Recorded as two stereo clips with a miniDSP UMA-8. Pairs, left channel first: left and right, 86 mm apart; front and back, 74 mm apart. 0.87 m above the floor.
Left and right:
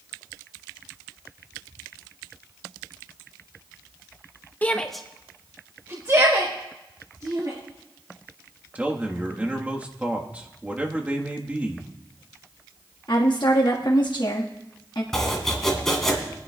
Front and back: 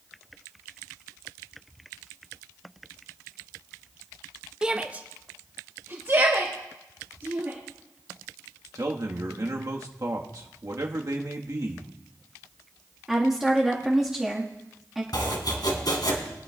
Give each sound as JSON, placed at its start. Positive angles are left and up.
{"t": 4.6, "sound": "a shout", "azimuth_deg": 125, "distance_m": 0.8}
{"t": 8.8, "sound": "a man speaking", "azimuth_deg": -160, "distance_m": 1.4}
{"t": 13.1, "sound": "a woman speaking", "azimuth_deg": 95, "distance_m": 1.6}
{"t": 15.1, "sound": "chopping", "azimuth_deg": 5, "distance_m": 2.0}